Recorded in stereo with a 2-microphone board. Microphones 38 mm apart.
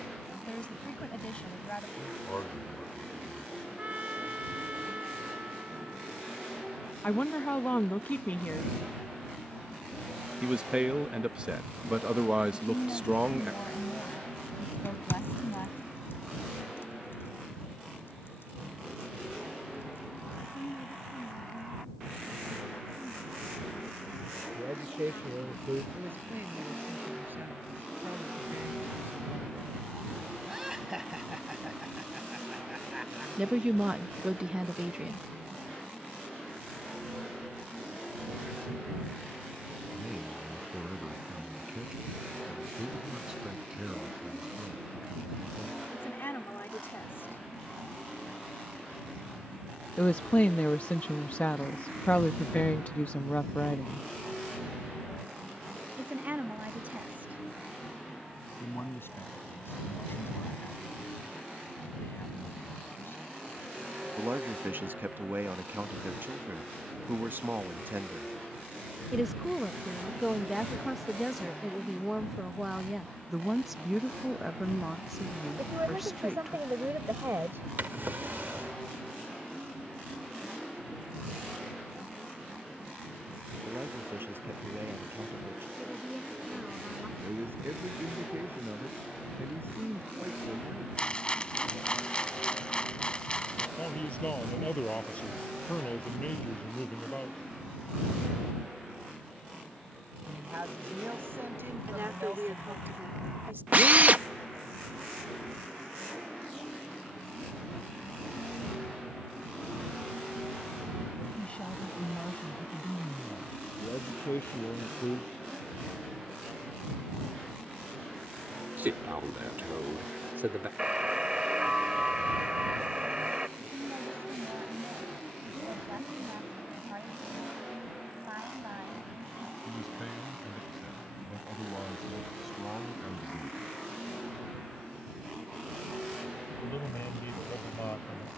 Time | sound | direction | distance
0.5 | a woman speaking | 30° left (ahead or behind) | ?
2.0 | a man speaking | 50° left (ahead or behind) | ?
3.8 | a trumpet | 35° right (ahead or behind) | ?
7.0 | a woman speaking | 45° left (ahead or behind) | ?
10.4 | a man speaking | 25° right (ahead or behind) | ?
12.5 | a woman speaking | 55° left (ahead or behind) | ?
14.8 | a crack | 70° left (ahead or behind) | ?
20.4 | a woman speaking | 80° left | ?
24.6 | a man speaking | 75° right (ahead or behind) | ?
25.9 | a woman speaking | 60° right (ahead or behind) | ?
30.4 | laughter | 15° right (ahead or behind) | ?
33.4 | a woman speaking | 25° right (ahead or behind) | ?
39.9 | a man speaking | 15° right (ahead or behind) | ?
45.9 | a woman speaking | 70° left (ahead or behind) | ?
50.0 | a woman speaking | 45° left (ahead or behind) | ?
56.0 | a woman speaking | 45° right (ahead or behind) | ?
58.6 | a man speaking | 80° left | ?
64.2 | a man speaking | 55° right (ahead or behind) | ?
69.1 | a woman speaking | centre (ahead or behind) | ?
73.3 | a woman speaking | 5° right (ahead or behind) | ?
75.6 | a woman speaking | 80° right | ?
77.8 | a drawer | 55° right (ahead or behind) | ?
83.7 | a man speaking | 70° right (ahead or behind) | ?
85.8 | a woman speaking | 5° right (ahead or behind) | ?
87.2 | a man speaking | 70° right (ahead or behind) | ?
91.0 | a rattle | 25° left (ahead or behind) | ?
93.8 | a man speaking | 35° left (ahead or behind) | ?
100.3 | a woman speaking | 70° right (ahead or behind) | ?
101.9 | a woman speaking | 70° right (ahead or behind) | ?
103.7 | a drill | 40° right (ahead or behind) | ?
111.4 | a woman speaking | 35° left (ahead or behind) | ?
113.8 | a man speaking | 80° left | ?
118.8 | a man speaking | 55° right (ahead or behind) | ?
120.8 | a buzzer | 20° right (ahead or behind) | ?
123.6 | a woman speaking | 65° right (ahead or behind) | ?
129.7 | a man speaking | centre (ahead or behind) | ?
136.6 | a man speaking | 80° left | ?